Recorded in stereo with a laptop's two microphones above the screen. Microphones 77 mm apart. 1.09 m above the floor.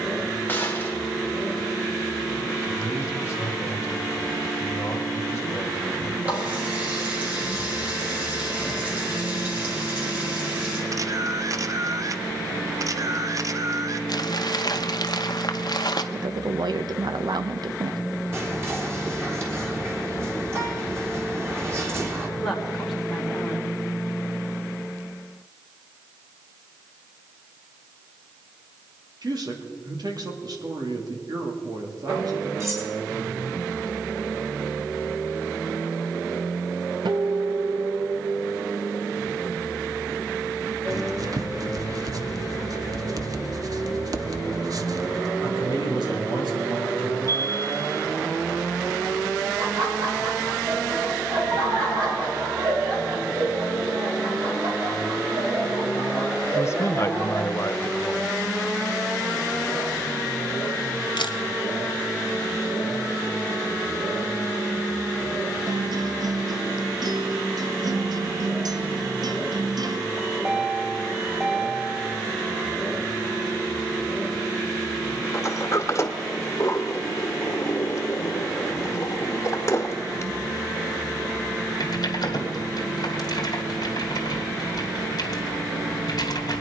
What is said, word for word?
Laser self-entering cannot be described. The little lawyer did not allow him to print. Là không sẵn sàng nữa rồi. Cusick, who takes up the story of the Iroquois a thousand years It's midnight when I arrived at home.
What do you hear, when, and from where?
0.5 s a gunshot: 25° left (ahead or behind), 1.2 m
2.6 s a man speaking: 35° left (ahead or behind), 2 m
6.2 s a running tap: 25° right (ahead or behind), 3.5 m
10.9 s a camera shutter: 45° right (ahead or behind), 0.7 m
14.1 s crumpling: 60° left (ahead or behind), 0.7 m
16.1 s a woman speaking: 65° right (ahead or behind), 0.8 m
18.3 s whispering: 30° right (ahead or behind), 3.5 m
22.4 s a woman speaking: centre (ahead or behind), 1.8 m
29.2 s a man speaking: 60° right (ahead or behind), 2 m
32.6 s cutlery clinking: 40° right (ahead or behind), 4.5 m
37.0 s a guitar: 75° right (ahead or behind), 0.6 m
40.9 s writing: 50° right (ahead or behind), 1.0 m
45.4 s a man speaking: 75° right (ahead or behind), 4 m
47.3 s a chime: 40° left (ahead or behind), 0.8 m
49.6 s laughter: 75° right (ahead or behind), 5.5 m
56.5 s a man speaking: 35° left (ahead or behind), 0.6 m
61.2 s a camera shutter: 80° left, 0.8 m
65.7 s a guitar: 60° right (ahead or behind), 0.8 m
70.2 s a chime: 30° right (ahead or behind), 5 m
75.3 s a sliding door: 40° left (ahead or behind), 1.2 m
81.8 s typing on a keyboard: 60° left (ahead or behind), 1.8 m